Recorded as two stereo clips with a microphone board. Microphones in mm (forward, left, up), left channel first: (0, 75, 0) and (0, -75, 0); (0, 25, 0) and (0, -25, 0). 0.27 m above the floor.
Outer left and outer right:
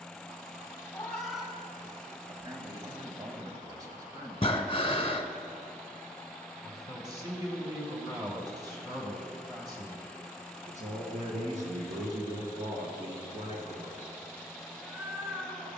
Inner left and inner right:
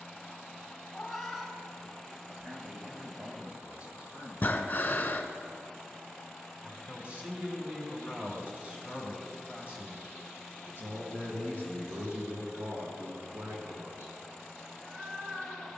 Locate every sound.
0.9 s a cat meowing: 20° left (ahead or behind), 0.8 m; by 2.2 s 15° right (ahead or behind), 2.5 m
2.3 s a man speaking: 25° right (ahead or behind), 1.3 m
4.4 s breathing: 40° left (ahead or behind), 0.7 m
6.6 s a man speaking: 30° right (ahead or behind), 1.9 m
10.7 s a man speaking: 55° right (ahead or behind), 3 m
14.6 s a cat meowing: 15° right (ahead or behind), 2 m